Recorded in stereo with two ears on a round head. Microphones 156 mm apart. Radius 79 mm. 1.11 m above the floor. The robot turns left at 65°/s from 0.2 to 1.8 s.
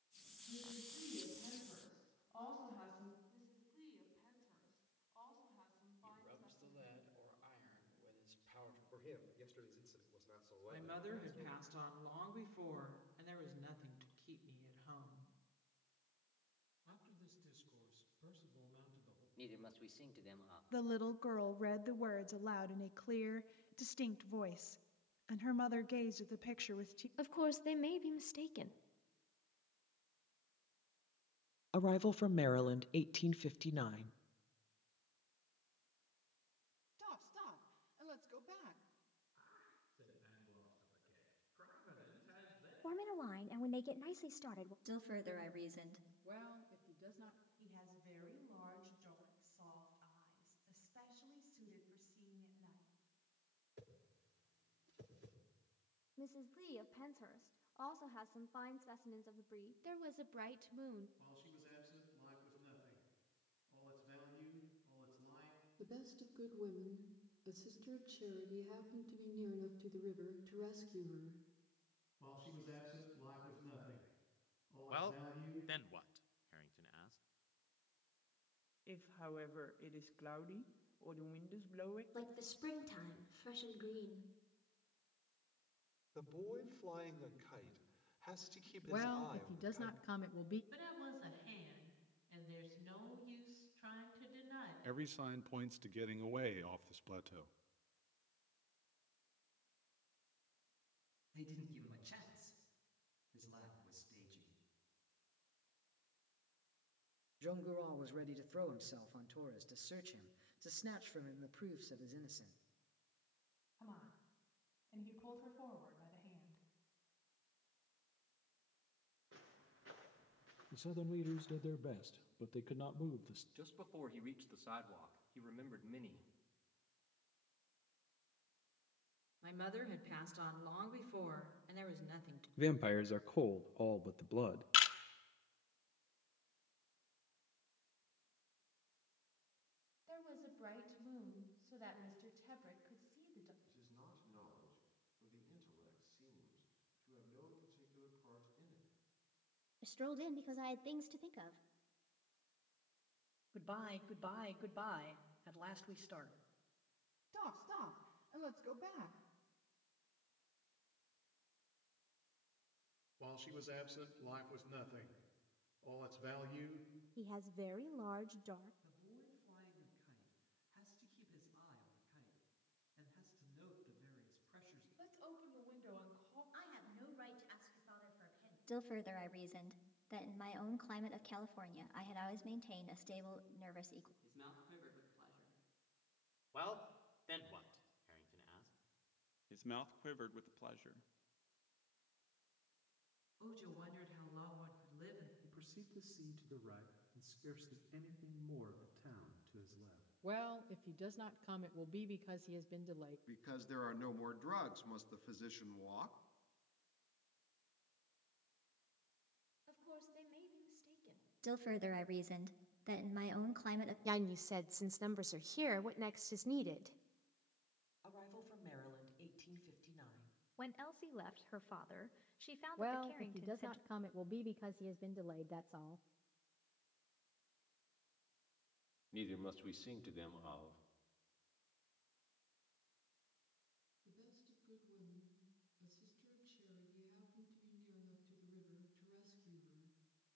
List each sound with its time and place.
0.5 s a woman speaking: 85° left, 10 m; by 3.2 s straight ahead, 10 m
3.3 s a woman speaking: centre (ahead or behind), 8 m
6.0 s a man speaking: 50° right (ahead or behind), 5 m
8.9 s a man speaking: centre (ahead or behind), 5 m
10.7 s a woman speaking: 55° right (ahead or behind), 3 m
16.9 s a man speaking: 85° right, 5 m
19.4 s a man speaking: centre (ahead or behind), 2.5 m
20.7 s a woman speaking: 60° left (ahead or behind), 0.8 m
27.2 s a woman speaking: 50° left (ahead or behind), 0.8 m
31.7 s a woman speaking: 35° left (ahead or behind), 0.5 m
37.0 s a woman speaking: 40° right (ahead or behind), 2.0 m
39.4 s a man speaking: 75° right (ahead or behind), 9.5 m
42.8 s a woman speaking: 20° left (ahead or behind), 0.8 m
44.9 s a woman speaking: 55° right (ahead or behind), 1.9 m
46.2 s a woman speaking: 50° right (ahead or behind), 2 m
47.6 s a woman speaking: 55° right (ahead or behind), 8 m
53.8 s a whoosh: 70° right (ahead or behind), 3 m
56.2 s a woman speaking: 15° left (ahead or behind), 1.4 m
59.8 s a woman speaking: 55° right (ahead or behind), 1.0 m
61.2 s a man speaking: 80° right, 10 m
65.8 s a woman speaking: 25° right (ahead or behind), 2.5 m
72.2 s a man speaking: 10° left (ahead or behind), 8.5 m
74.9 s a man speaking: 65° left (ahead or behind), 0.5 m
78.9 s a woman speaking: 10° left (ahead or behind), 1.3 m
82.1 s a woman speaking: 20° left (ahead or behind), 4 m
86.2 s a man speaking: 5° right (ahead or behind), 3.5 m
88.9 s a woman speaking: 85° left, 0.7 m
90.7 s a woman speaking: 80° right, 8.5 m
94.8 s a man speaking: 40° right (ahead or behind), 0.5 m
101.3 s a man speaking: 80° right, 9.5 m
107.4 s a man speaking: 75° right (ahead or behind), 1.5 m
113.8 s a woman speaking: 15° left (ahead or behind), 7.5 m
119.3 s footsteps: 70° right (ahead or behind), 6.5 m; by 121.6 s 80° right, 5.5 m
120.7 s a man speaking: 35° left (ahead or behind), 0.7 m
123.5 s a man speaking: 10° right (ahead or behind), 2 m
129.4 s a woman speaking: 65° right (ahead or behind), 3 m
132.6 s a man speaking: 35° left (ahead or behind), 0.5 m
134.7 s a camera shutter: 75° left (ahead or behind), 0.9 m
140.1 s a woman speaking: 20° right (ahead or behind), 5.5 m
143.6 s a man speaking: 25° right (ahead or behind), 9.5 m
149.8 s a woman speaking: 30° right (ahead or behind), 1.1 m
153.5 s a man speaking: 5° right (ahead or behind), 2 m
157.3 s a woman speaking: 40° right (ahead or behind), 1.4 m
163.2 s a man speaking: 70° right (ahead or behind), 4 m
167.2 s a woman speaking: 20° right (ahead or behind), 0.5 m
168.8 s a man speaking: 70° right (ahead or behind), 6.5 m
175.0 s a woman speaking: 40° right (ahead or behind), 5 m
176.5 s a woman speaking: 55° right (ahead or behind), 7 m
178.7 s a woman speaking: 5° left (ahead or behind), 1.5 m
184.2 s a man speaking: 25° right (ahead or behind), 9.5 m
186.5 s a man speaking: 10° left (ahead or behind), 3 m
189.5 s a man speaking: 45° left (ahead or behind), 0.7 m
193.4 s a woman speaking: 90° right, 9.5 m
195.4 s a man speaking: 75° right (ahead or behind), 2 m
200.2 s a woman speaking: 35° right (ahead or behind), 0.9 m
203.3 s a man speaking: 75° left (ahead or behind), 1.3 m
209.7 s a woman speaking: 60° right (ahead or behind), 4.5 m
211.4 s a woman speaking: 55° right (ahead or behind), 1.1 m
214.1 s a woman speaking: 20° right (ahead or behind), 0.6 m
218.0 s a woman speaking: 15° left (ahead or behind), 3.5 m
220.6 s a woman speaking: 10° left (ahead or behind), 0.9 m
222.8 s a woman speaking: 10° right (ahead or behind), 0.5 m
229.1 s a man speaking: 5° right (ahead or behind), 2 m
234.1 s a woman speaking: 50° right (ahead or behind), 10 m